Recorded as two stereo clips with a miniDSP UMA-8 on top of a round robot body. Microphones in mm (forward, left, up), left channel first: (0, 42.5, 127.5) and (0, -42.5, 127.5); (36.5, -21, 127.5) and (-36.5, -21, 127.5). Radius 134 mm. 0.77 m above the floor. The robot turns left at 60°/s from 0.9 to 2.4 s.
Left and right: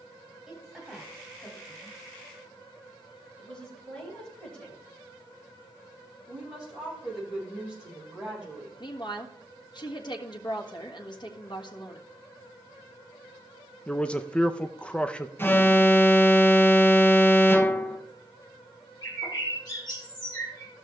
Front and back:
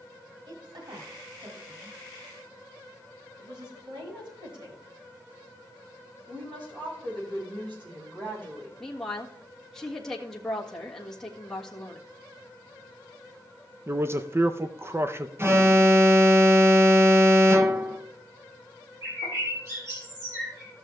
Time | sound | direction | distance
0.5 | a woman speaking | 170° right | 2.5 m
3.4 | a woman speaking | 170° left | 5.5 m
6.3 | a woman speaking | 170° right | 5.5 m
8.8 | a woman speaking | 85° left | 1.6 m
13.9 | a man speaking | 160° left | 0.7 m
15.4 | an alarm | 145° left | 1.0 m
19.0 | a bird | 135° left | 4.5 m